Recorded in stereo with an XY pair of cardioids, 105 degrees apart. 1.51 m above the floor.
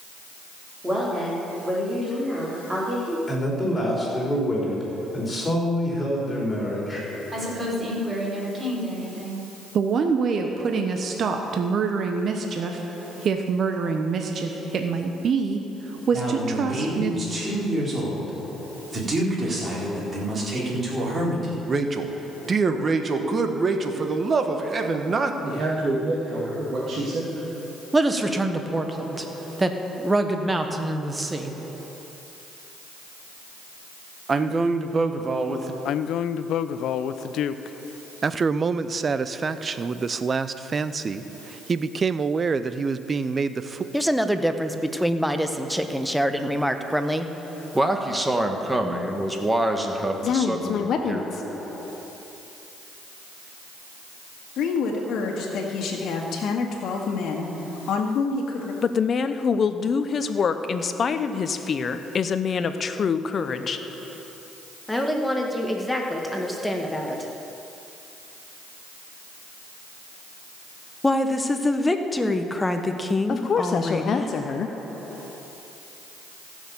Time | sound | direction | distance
0.8 | a woman speaking | 15° right | 3.5 m
3.3 | a man speaking | 20° left | 5 m
7.3 | a woman speaking | 25° right | 5.5 m
9.8 | a woman speaking | 50° right | 1.0 m
16.1 | a man speaking | 30° right | 4.5 m
21.7 | a man speaking | 35° right | 1.2 m
25.4 | a man speaking | 45° right | 2.5 m
27.9 | a man speaking | 20° right | 1.3 m
34.3 | a man speaking | 35° right | 1.2 m
35.9 | a man speaking | 70° left | 0.6 m
38.2 | a man speaking | 35° right | 0.6 m
43.9 | a woman speaking | straight ahead | 0.8 m
47.8 | a man speaking | 10° right | 1.5 m
50.2 | a woman speaking | 60° left | 0.8 m
54.6 | a woman speaking | 70° left | 1.8 m
58.8 | a woman speaking | 45° left | 0.8 m
64.9 | a woman speaking | 5° left | 1.8 m
71.0 | a woman speaking | 15° left | 0.8 m
73.3 | a woman speaking | 45° left | 0.6 m